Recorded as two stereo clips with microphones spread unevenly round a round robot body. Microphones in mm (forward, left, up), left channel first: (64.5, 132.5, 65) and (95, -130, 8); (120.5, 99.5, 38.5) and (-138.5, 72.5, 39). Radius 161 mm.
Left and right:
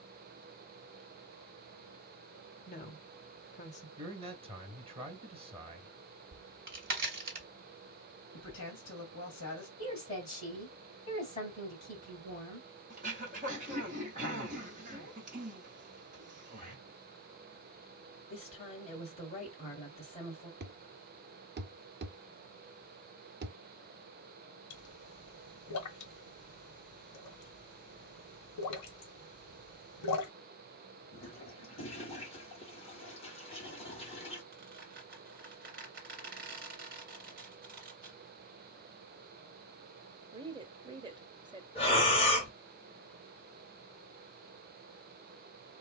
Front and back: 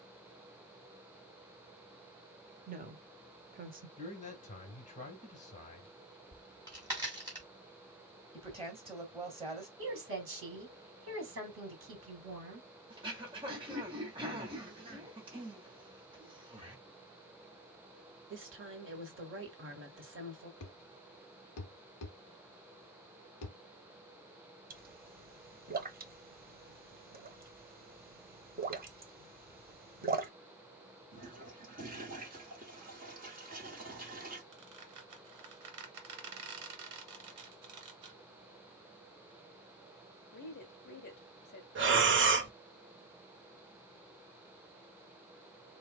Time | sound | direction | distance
2.7 | a woman speaking | 160° left | 1.1 m
4.0 | a man speaking | 45° right | 1.7 m
6.3 | a crack | 100° right | 2 m
8.3 | a woman speaking | 120° left | 2 m
9.8 | a woman speaking | 165° left | 2.5 m
12.9 | throat clearing | 110° right | 1.5 m
18.3 | a woman speaking | 170° left | 1.6 m
20.6 | a thud | 35° right | 0.7 m
24.7 | a pop | 130° left | 1.1 m
31.1 | a toilet flushing | 170° left | 1.6 m
34.5 | a squeak | 145° right | 1.3 m
40.3 | a woman speaking | 30° right | 1.1 m
41.8 | breathing | 170° left | 1.2 m